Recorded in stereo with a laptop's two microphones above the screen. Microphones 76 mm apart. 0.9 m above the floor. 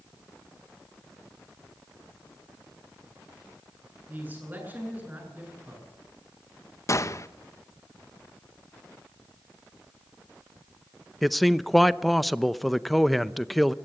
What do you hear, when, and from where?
4.1 s a man speaking: 20° right (ahead or behind), 9 m
6.9 s a gunshot: 40° left (ahead or behind), 0.8 m
11.2 s a man speaking: centre (ahead or behind), 0.6 m